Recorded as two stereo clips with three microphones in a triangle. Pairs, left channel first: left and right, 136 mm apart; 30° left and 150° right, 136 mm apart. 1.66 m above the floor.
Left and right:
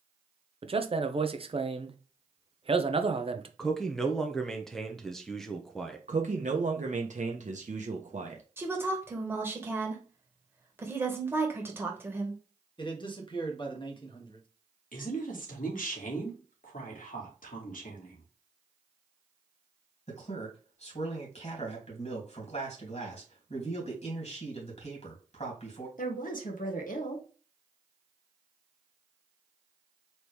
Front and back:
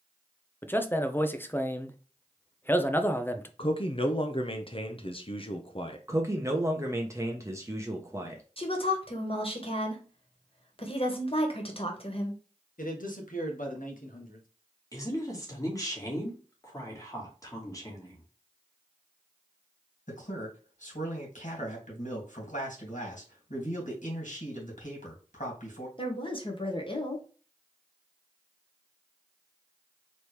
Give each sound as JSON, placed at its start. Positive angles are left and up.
{"t": 0.6, "sound": "a man speaking", "azimuth_deg": -45, "distance_m": 0.7}
{"t": 3.6, "sound": "a man speaking", "azimuth_deg": 5, "distance_m": 0.7}
{"t": 6.1, "sound": "a man speaking", "azimuth_deg": -80, "distance_m": 0.9}
{"t": 8.6, "sound": "a woman speaking", "azimuth_deg": -15, "distance_m": 1.6}
{"t": 12.8, "sound": "a man speaking", "azimuth_deg": 35, "distance_m": 1.4}
{"t": 14.9, "sound": "a woman speaking", "azimuth_deg": 95, "distance_m": 2.0}
{"t": 20.1, "sound": "a man speaking", "azimuth_deg": 55, "distance_m": 2.5}
{"t": 26.0, "sound": "a woman speaking", "azimuth_deg": 80, "distance_m": 1.5}